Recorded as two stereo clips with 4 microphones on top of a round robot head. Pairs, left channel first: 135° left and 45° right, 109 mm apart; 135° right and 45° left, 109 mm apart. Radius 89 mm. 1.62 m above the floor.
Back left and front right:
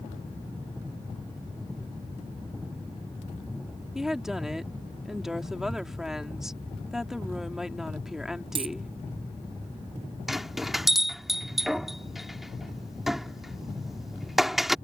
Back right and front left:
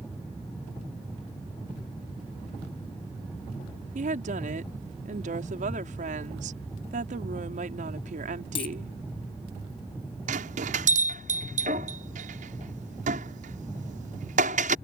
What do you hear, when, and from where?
4.0 s a woman speaking: 40° left
8.6 s a dropped coin: 90° right
10.3 s a bell: 40° left